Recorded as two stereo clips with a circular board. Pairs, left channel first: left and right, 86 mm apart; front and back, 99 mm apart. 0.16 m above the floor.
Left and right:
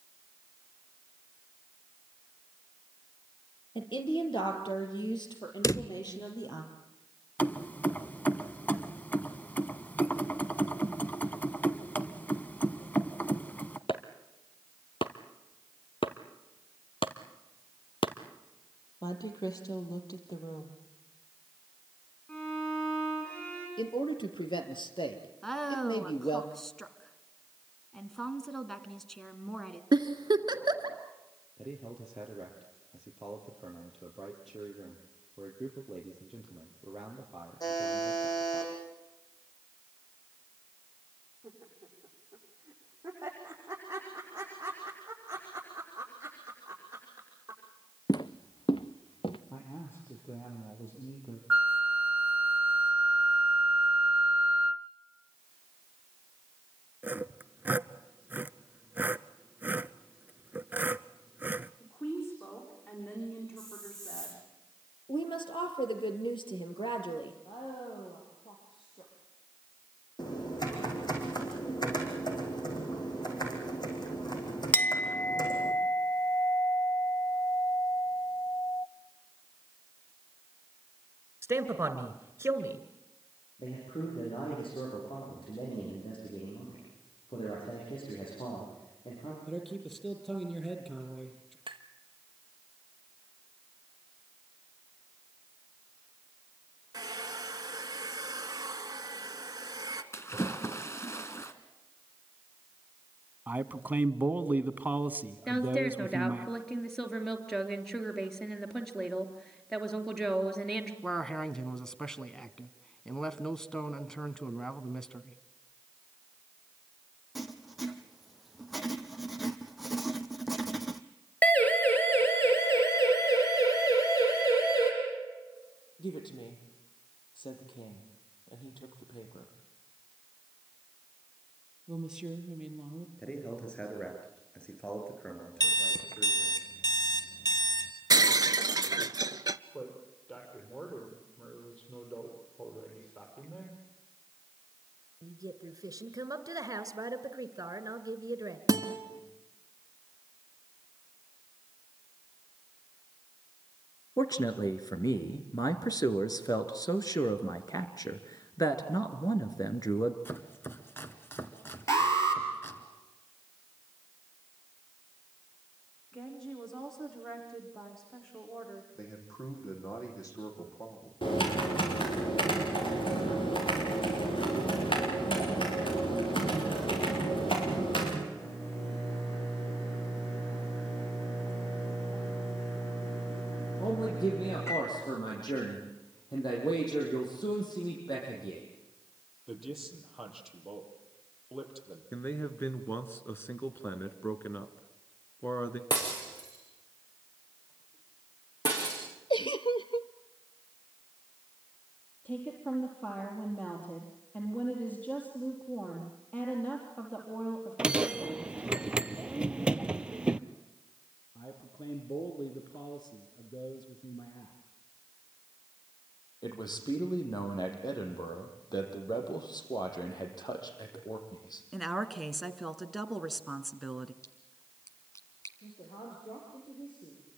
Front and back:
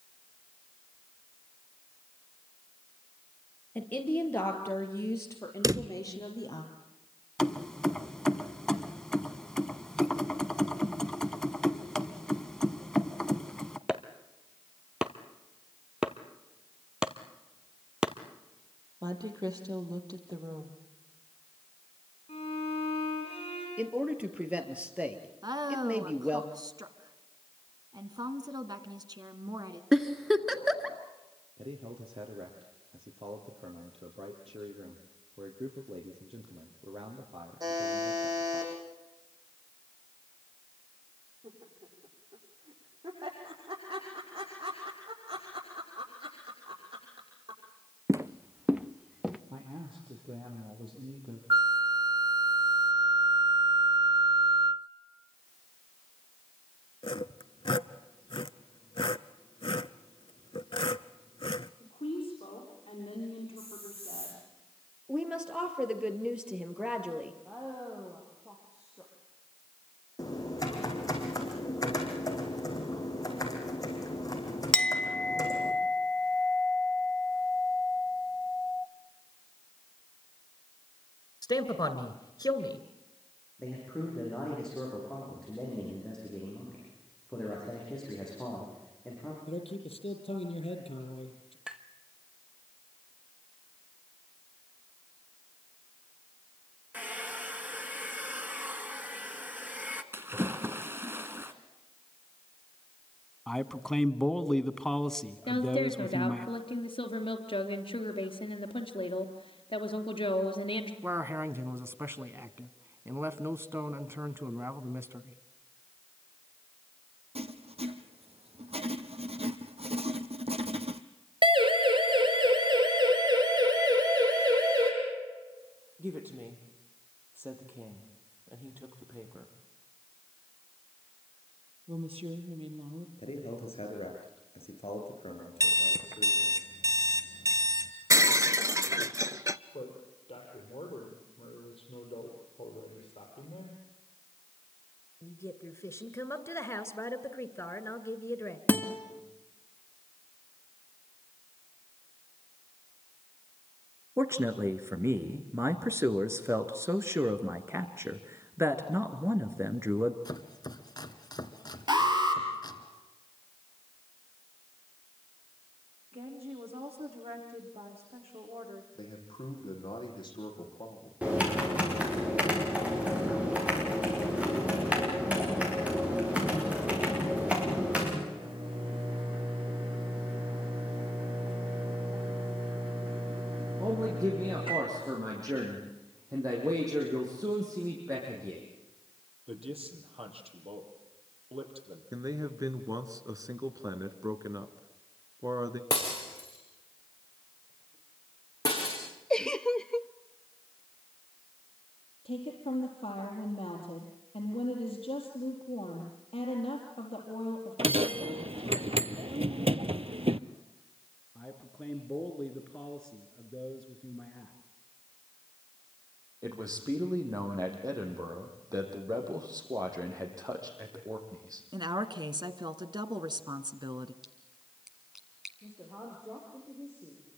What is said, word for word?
An Indian doctor used for inflammation of the eye. Monte Cristo looked at the room. In order to prevent mistake, oh, it may be well... Oh, struck. And Thong settled back in his chair, more at it. Eddie held his head erect as he followed the colonel into a bright, cheery room, where a group of ladies and gentlemen were round the fire. I asked if the animal was any good. We must offer the good news to him gradually. Oh, a clock struck. Stamp upon me. Kill me. They have proved a non-historical problem to many an investigating mind, for their authentic history has fallen, and probably... Better keep a still tongue in your head, Conway. I proclaim boldly the policy downstairs, no doubt, my... collecting the silver milk jug and sugar basin and the punch ladle that was Uncle Joe's and Andrew. Squire Harrington was especially active and left no stone unturned to unravel the mystery. Give it to me, said the king, and he took the paper. Will Monsieur remain long? Eddie held his head erect as he followed the colonel into a bright, cheery room. But Doctor Mortimer was no doubt already stopping there. You get through fishing, come up to the house right up the creek there, and I'll give you the address. Fortunately for me, my pursuers felt so sure of my capture that not one of them drew a... Genji was also directed by special order. They have proved a naughty historical problem. Only give me a horse for my journey, and I wager you'll soon see me back again. The distant hunched low, flipped them. Can they have been once a single planet broken up? Or are they... Take it from the fire when melted, and when it is just lukewarm, add enough of the oil of... I proclaim boldly the policy of those with whom I act. It was speedily known at Edinburgh that the rebel squadron had touched at the Orkneys. In our case, I felt a double responsibility. Mister Hobbs dropped into his seat.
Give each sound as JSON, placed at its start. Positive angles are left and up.
{"t": 3.8, "sound": "a woman speaking", "azimuth_deg": 75, "distance_m": 4.5}
{"t": 5.6, "sound": "a drawer", "azimuth_deg": 130, "distance_m": 0.6}
{"t": 7.4, "sound": "keys jangling", "azimuth_deg": 75, "distance_m": 0.9}
{"t": 13.9, "sound": "chopping", "azimuth_deg": 100, "distance_m": 1.3}
{"t": 19.0, "sound": "a woman speaking", "azimuth_deg": 130, "distance_m": 3.5}
{"t": 22.3, "sound": "a violin", "azimuth_deg": 15, "distance_m": 10.0}
{"t": 23.8, "sound": "a man speaking", "azimuth_deg": 105, "distance_m": 3.0}
{"t": 25.4, "sound": "a woman speaking", "azimuth_deg": 175, "distance_m": 1.9}
{"t": 29.9, "sound": "a giggle", "azimuth_deg": -95, "distance_m": 1.8}
{"t": 31.6, "sound": "a man speaking", "azimuth_deg": 180, "distance_m": 3.5}
{"t": 37.6, "sound": "a buzzer", "azimuth_deg": 130, "distance_m": 9.5}
{"t": 41.4, "sound": "laughter", "azimuth_deg": -155, "distance_m": 6.5}
{"t": 48.1, "sound": "footsteps", "azimuth_deg": 125, "distance_m": 0.7}
{"t": 49.5, "sound": "a man speaking", "azimuth_deg": 155, "distance_m": 4.0}
{"t": 51.5, "sound": "a flute", "azimuth_deg": -160, "distance_m": 0.6}
{"t": 57.0, "sound": "sawing", "azimuth_deg": -25, "distance_m": 0.6}
{"t": 61.8, "sound": "a woman speaking", "azimuth_deg": 25, "distance_m": 9.5}
{"t": 63.6, "sound": "a hiss", "azimuth_deg": 175, "distance_m": 8.5}
{"t": 65.1, "sound": "a woman speaking", "azimuth_deg": 100, "distance_m": 3.5}
{"t": 67.5, "sound": "a woman speaking", "azimuth_deg": 105, "distance_m": 5.5}
{"t": 70.2, "sound": "typing on a keyboard", "azimuth_deg": 55, "distance_m": 4.5}
{"t": 74.7, "sound": "a clink", "azimuth_deg": 60, "distance_m": 0.6}
{"t": 81.4, "sound": "a man speaking", "azimuth_deg": -35, "distance_m": 2.0}
{"t": 83.6, "sound": "a man speaking", "azimuth_deg": 85, "distance_m": 9.5}
{"t": 89.5, "sound": "a man speaking", "azimuth_deg": 5, "distance_m": 5.5}
{"t": 91.7, "sound": "tapping", "azimuth_deg": -100, "distance_m": 1.3}
{"t": 96.9, "sound": "a hair dryer", "azimuth_deg": -110, "distance_m": 1.8}
{"t": 100.1, "sound": "a splash", "azimuth_deg": 125, "distance_m": 1.7}
{"t": 103.5, "sound": "a man speaking", "azimuth_deg": -80, "distance_m": 1.1}
{"t": 105.5, "sound": "a woman speaking", "azimuth_deg": 5, "distance_m": 3.0}
{"t": 111.0, "sound": "a man speaking", "azimuth_deg": 165, "distance_m": 1.2}
{"t": 117.3, "sound": "writing", "azimuth_deg": 180, "distance_m": 1.3}
{"t": 121.4, "sound": "a siren", "azimuth_deg": 160, "distance_m": 3.5}
{"t": 126.0, "sound": "a woman speaking", "azimuth_deg": 110, "distance_m": 4.5}
{"t": 131.9, "sound": "a woman speaking", "azimuth_deg": -170, "distance_m": 4.5}
{"t": 133.2, "sound": "a man speaking", "azimuth_deg": 15, "distance_m": 9.0}
{"t": 135.6, "sound": "an alarm clock", "azimuth_deg": 125, "distance_m": 1.6}
{"t": 138.1, "sound": "breaking glass", "azimuth_deg": -125, "distance_m": 0.6}
{"t": 139.7, "sound": "a man speaking", "azimuth_deg": 15, "distance_m": 5.5}
{"t": 145.2, "sound": "a woman speaking", "azimuth_deg": -55, "distance_m": 1.9}
{"t": 148.7, "sound": "a guitar", "azimuth_deg": -65, "distance_m": 1.5}
{"t": 154.2, "sound": "a man speaking", "azimuth_deg": 120, "distance_m": 2.0}
{"t": 160.2, "sound": "chopping", "azimuth_deg": 30, "distance_m": 1.5}
{"t": 161.9, "sound": "an alarm", "azimuth_deg": 140, "distance_m": 4.5}
{"t": 166.1, "sound": "a woman speaking", "azimuth_deg": 175, "distance_m": 8.0}
{"t": 168.9, "sound": "a man speaking", "azimuth_deg": 40, "distance_m": 7.0}
{"t": 171.2, "sound": "typing on a keyboard", "azimuth_deg": 105, "distance_m": 9.0}
{"t": 178.2, "sound": "a microwave", "azimuth_deg": 150, "distance_m": 6.5}
{"t": 183.8, "sound": "a man speaking", "azimuth_deg": 125, "distance_m": 5.5}
{"t": 189.5, "sound": "a man speaking", "azimuth_deg": 180, "distance_m": 5.0}
{"t": 192.1, "sound": "a man speaking", "azimuth_deg": 140, "distance_m": 1.8}
{"t": 195.9, "sound": "breaking glass", "azimuth_deg": 50, "distance_m": 8.5}
{"t": 199.3, "sound": "a giggle", "azimuth_deg": 85, "distance_m": 0.6}
{"t": 202.2, "sound": "a woman speaking", "azimuth_deg": 20, "distance_m": 4.0}
{"t": 207.8, "sound": "a bell", "azimuth_deg": -170, "distance_m": 0.7}
{"t": 211.3, "sound": "a man speaking", "azimuth_deg": 80, "distance_m": 2.5}
{"t": 216.4, "sound": "a man speaking", "azimuth_deg": 125, "distance_m": 5.0}
{"t": 221.7, "sound": "a woman speaking", "azimuth_deg": 180, "distance_m": 1.7}
{"t": 224.2, "sound": "a splash", "azimuth_deg": 95, "distance_m": 1.7}
{"t": 225.6, "sound": "a woman speaking", "azimuth_deg": 115, "distance_m": 5.5}